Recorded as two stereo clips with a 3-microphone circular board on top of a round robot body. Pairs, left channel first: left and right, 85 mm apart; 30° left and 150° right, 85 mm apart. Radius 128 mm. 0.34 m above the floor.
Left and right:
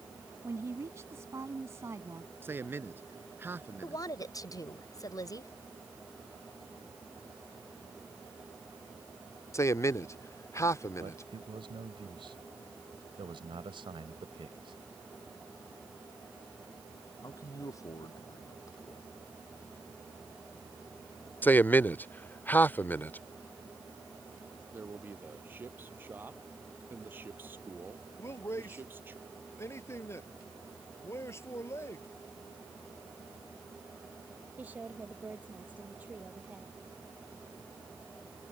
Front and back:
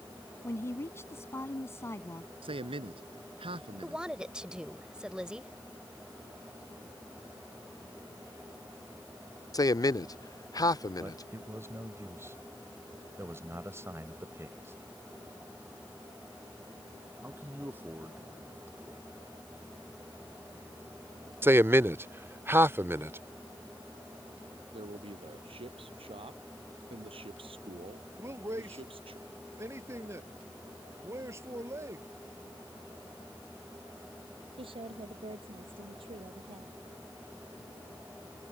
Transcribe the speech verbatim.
When he reached the spot in the sidewalk... Say a minute. Half a minute. Who wanted it to do, said Lizzie. Say a minute. Half a minute. But it was no use. There was not a sign of the pigs. How can you afford? Say a minute. Half a minute. There will be the ship's shop and the ship's school. We'll raise ship's anything that wears four legs. He showed her the bird's nest in the tree overhead.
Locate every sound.
0.4 s a woman speaking: 30° right
2.4 s a man speaking: 155° right
3.8 s a woman speaking: 130° left
9.5 s a man speaking: 50° left
11.0 s a man speaking: 90° right
17.2 s a man speaking: 140° left
21.4 s a man speaking: 155° left
24.7 s a man speaking: 155° right
28.2 s a man speaking: 150° left
34.6 s a woman speaking: 160° right